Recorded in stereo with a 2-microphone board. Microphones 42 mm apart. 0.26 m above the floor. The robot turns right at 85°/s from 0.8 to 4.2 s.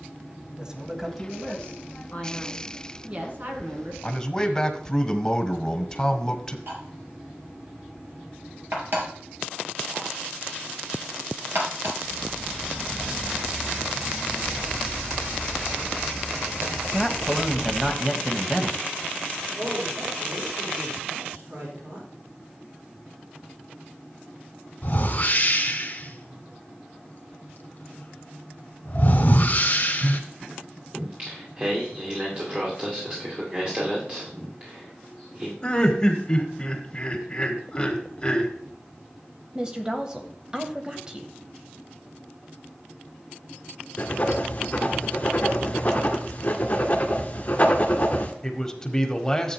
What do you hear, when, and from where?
0.6 s a man speaking: 25° right, 1.9 m; by 2.0 s 80° left, 1.9 m
2.1 s a man speaking: 130° left, 2.5 m; by 3.9 s 75° right, 2.5 m
4.0 s a man speaking: 20° left (ahead or behind), 1.5 m; by 6.6 s 10° left (ahead or behind), 1.5 m
6.7 s cutlery clinking: 60° right (ahead or behind), 3 m
12.0 s footsteps: centre (ahead or behind), 1.9 m; by 17.9 s 75° right (ahead or behind), 5 m
16.9 s a man speaking: 10° right (ahead or behind), 1.3 m
19.6 s a woman speaking: 65° right (ahead or behind), 5.5 m
24.8 s a whoosh: 40° left (ahead or behind), 1.6 m
30.9 s singing: 35° right (ahead or behind), 5 m
35.6 s laughter: 20° left (ahead or behind), 1.5 m
39.5 s a woman speaking: 20° right (ahead or behind), 0.9 m
44.0 s writing: 35° left (ahead or behind), 1.4 m
48.4 s a man speaking: 15° left (ahead or behind), 1.2 m